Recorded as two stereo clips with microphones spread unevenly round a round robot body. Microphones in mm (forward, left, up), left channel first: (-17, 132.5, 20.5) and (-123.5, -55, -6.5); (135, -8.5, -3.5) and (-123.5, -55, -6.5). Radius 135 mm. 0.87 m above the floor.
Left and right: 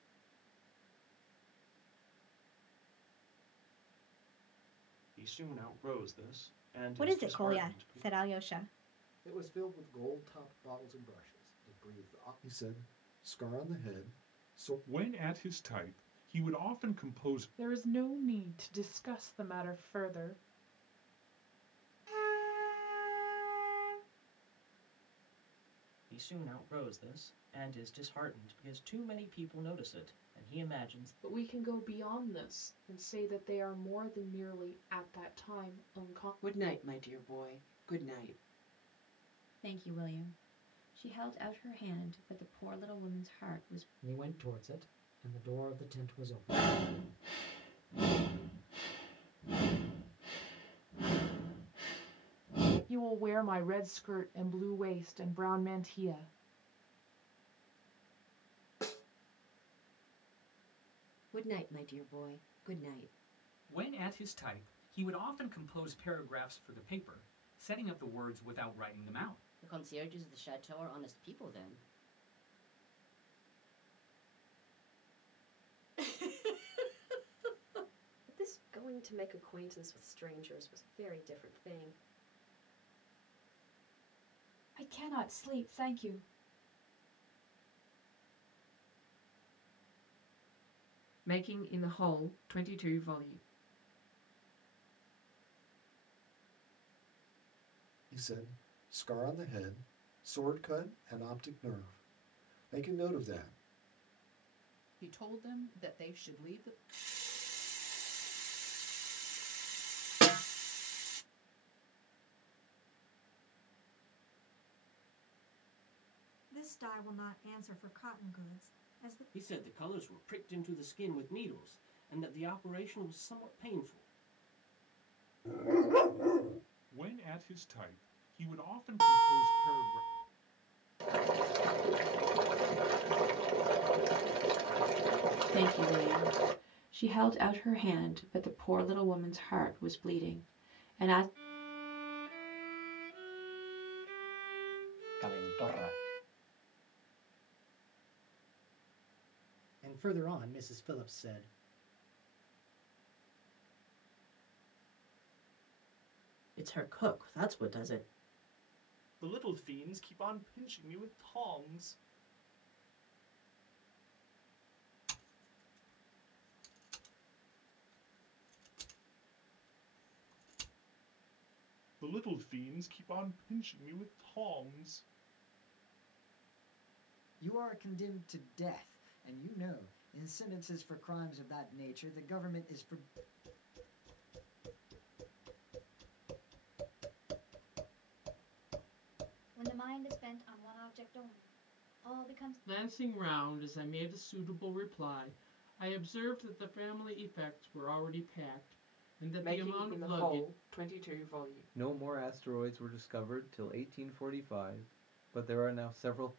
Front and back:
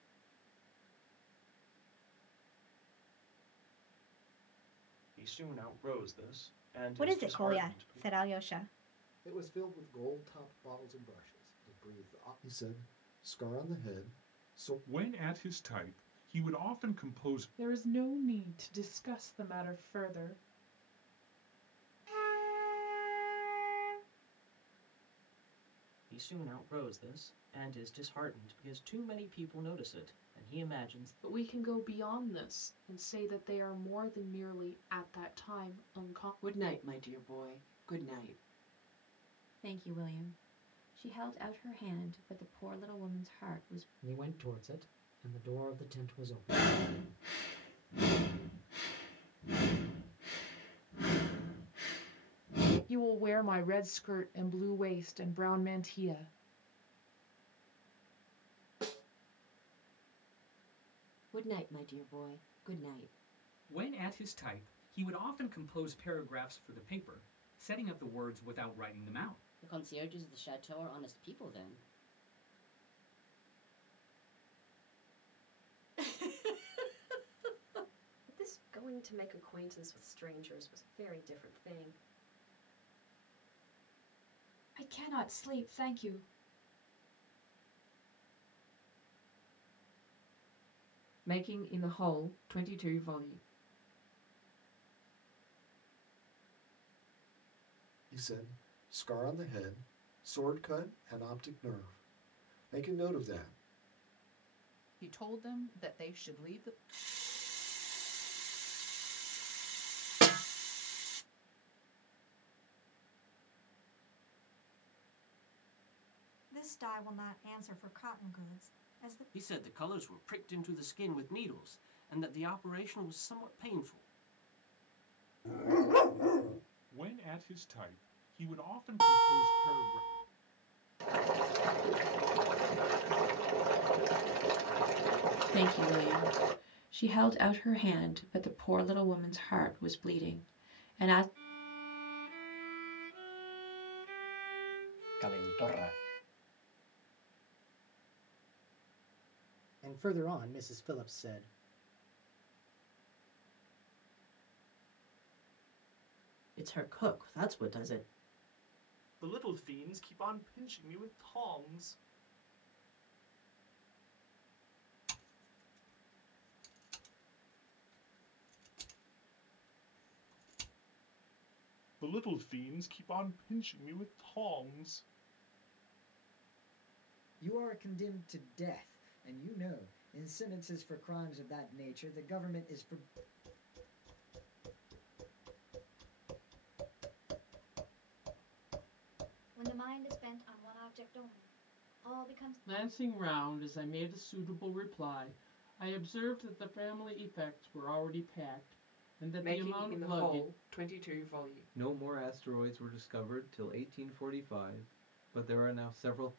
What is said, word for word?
He soon outrose this, and What is, is it, Kolya? said Alyosha. It was filled with gold-topped bottles and brushes. It breathed, he said, scar on the head. So when at his type, he would often compose. There is no need to discuss the matter further. He soon outgrows this, and is disheartened because too many people notice it, and he imagines. But we can go beyond this, and say that they are more than merely, at that time, unconscious. Good night, my dear boy. Good night. Thank you, William. She held out her hand, but the poor little woman's heart was. He went towards it, and the door of the tent was open. You will wear my red skirt and blue waist and brown mantilla. Good night, my dear boy. Good night. When at his type, he would often compose paragraphs for the paper, setting up the words without writing them out. The concierges of the chateau are honest people, then. This going to make acquaintance with strangers was a very different thing. I cannot sleep, thank you. Making in the whole twenty-two volume. He said, scar on the head, sword cut, and optic nerve. Make a note of that. He told them that they should leave the... This dye will not answer for cotton goods. As the... He said the colors were pricked into the skin with needles, and that the operation was somewhat painful. When at his type, he would often compose paragraphs. Thank you, William. She held out her hand, but the poor little woman's heart was bleeding, and as... Calentorra. And further on, Missus Phillips said, It's her cook, that's what does it. The little fiends keep on pinching me with tongs. The little fiends keep on pinching me with tongs. You are condemned to death, and you know, in sentences for crimes of that nature, the government is for... When the mind is bent on one object only, all becomes... Glancing round as I made a suitable reply, I observed that the family effects were already packed, and that Making the amount in of the luggage... whole twenty-two volume. No more asteroids were discovered till eighteen forty-five, but there are now several...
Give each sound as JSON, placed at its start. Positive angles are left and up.
{"t": 5.2, "sound": "a woman speaking", "azimuth_deg": -170, "distance_m": 1.7}
{"t": 7.0, "sound": "a woman speaking", "azimuth_deg": -130, "distance_m": 0.6}
{"t": 9.2, "sound": "a man speaking", "azimuth_deg": -45, "distance_m": 0.9}
{"t": 12.4, "sound": "a man speaking", "azimuth_deg": -50, "distance_m": 0.9}
{"t": 14.9, "sound": "a man speaking", "azimuth_deg": -145, "distance_m": 0.6}
{"t": 17.6, "sound": "a woman speaking", "azimuth_deg": 170, "distance_m": 1.0}
{"t": 22.1, "sound": "a flute", "azimuth_deg": 165, "distance_m": 1.0}
{"t": 26.1, "sound": "a woman speaking", "azimuth_deg": -140, "distance_m": 1.8}
{"t": 31.2, "sound": "a woman speaking", "azimuth_deg": 5, "distance_m": 1.0}
{"t": 36.4, "sound": "a woman speaking", "azimuth_deg": 75, "distance_m": 0.9}
{"t": 39.6, "sound": "a woman speaking", "azimuth_deg": 90, "distance_m": 0.7}
{"t": 44.0, "sound": "a man speaking", "azimuth_deg": -125, "distance_m": 1.1}
{"t": 46.5, "sound": "breathing", "azimuth_deg": -5, "distance_m": 0.7}
{"t": 52.9, "sound": "a woman speaking", "azimuth_deg": -40, "distance_m": 0.6}
{"t": 58.8, "sound": "a snare drum", "azimuth_deg": 120, "distance_m": 0.6}
{"t": 61.3, "sound": "a woman speaking", "azimuth_deg": 65, "distance_m": 0.5}
{"t": 63.7, "sound": "a man speaking", "azimuth_deg": 65, "distance_m": 1.0}
{"t": 69.6, "sound": "a woman speaking", "azimuth_deg": -40, "distance_m": 0.6}
{"t": 76.0, "sound": "a giggle", "azimuth_deg": -125, "distance_m": 1.6}
{"t": 78.3, "sound": "a woman speaking", "azimuth_deg": -170, "distance_m": 1.3}
{"t": 84.8, "sound": "a woman speaking", "azimuth_deg": -20, "distance_m": 1.2}
{"t": 91.3, "sound": "a woman speaking", "azimuth_deg": 80, "distance_m": 0.6}
{"t": 98.1, "sound": "a man speaking", "azimuth_deg": -170, "distance_m": 1.6}
{"t": 105.0, "sound": "a woman speaking", "azimuth_deg": -75, "distance_m": 0.9}
{"t": 106.9, "sound": "a running tap", "azimuth_deg": -170, "distance_m": 1.4}
{"t": 110.2, "sound": "a snare drum", "azimuth_deg": -135, "distance_m": 0.9}
{"t": 116.5, "sound": "a woman speaking", "azimuth_deg": 25, "distance_m": 0.7}
{"t": 119.3, "sound": "a man speaking", "azimuth_deg": 0, "distance_m": 0.6}
{"t": 125.5, "sound": "a dog barking", "azimuth_deg": -10, "distance_m": 0.8}
{"t": 126.9, "sound": "a man speaking", "azimuth_deg": -120, "distance_m": 0.6}
{"t": 129.0, "sound": "a guitar", "azimuth_deg": -100, "distance_m": 1.1}
{"t": 131.0, "sound": "boiling", "azimuth_deg": -175, "distance_m": 1.4}
{"t": 135.5, "sound": "a woman speaking", "azimuth_deg": -30, "distance_m": 0.9}
{"t": 141.3, "sound": "a violin", "azimuth_deg": -155, "distance_m": 1.7}
{"t": 145.2, "sound": "a man speaking", "azimuth_deg": -35, "distance_m": 0.6}
{"t": 149.8, "sound": "a man speaking", "azimuth_deg": -95, "distance_m": 0.6}
{"t": 156.6, "sound": "a woman speaking", "azimuth_deg": -145, "distance_m": 1.7}
{"t": 159.2, "sound": "a man speaking", "azimuth_deg": -170, "distance_m": 2.0}
{"t": 165.1, "sound": "scissors", "azimuth_deg": -120, "distance_m": 1.8}
{"t": 172.0, "sound": "a man speaking", "azimuth_deg": -60, "distance_m": 0.8}
{"t": 177.4, "sound": "a man speaking", "azimuth_deg": 65, "distance_m": 0.7}
{"t": 183.2, "sound": "tapping", "azimuth_deg": -170, "distance_m": 2.0}
{"t": 189.6, "sound": "a woman speaking", "azimuth_deg": -140, "distance_m": 1.8}
{"t": 192.7, "sound": "a woman speaking", "azimuth_deg": 85, "distance_m": 1.3}
{"t": 199.4, "sound": "a woman speaking", "azimuth_deg": -15, "distance_m": 1.0}
{"t": 201.8, "sound": "a man speaking", "azimuth_deg": 170, "distance_m": 0.6}